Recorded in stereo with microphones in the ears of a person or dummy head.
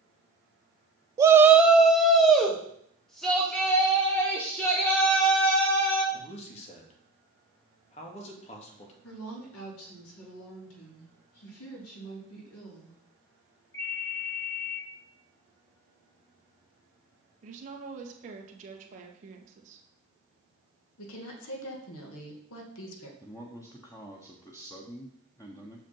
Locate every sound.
1.2 s a shout: 20° right (ahead or behind), 0.6 m; by 6.0 s 10° left (ahead or behind), 5 m
6.1 s a man speaking: 35° left (ahead or behind), 2 m
9.0 s a woman speaking: 80° left, 3 m
13.7 s a ringtone: 70° left (ahead or behind), 4 m
17.4 s a woman speaking: 40° right (ahead or behind), 1.6 m
21.0 s a woman speaking: 80° left, 2 m
23.2 s a man speaking: 15° left (ahead or behind), 0.8 m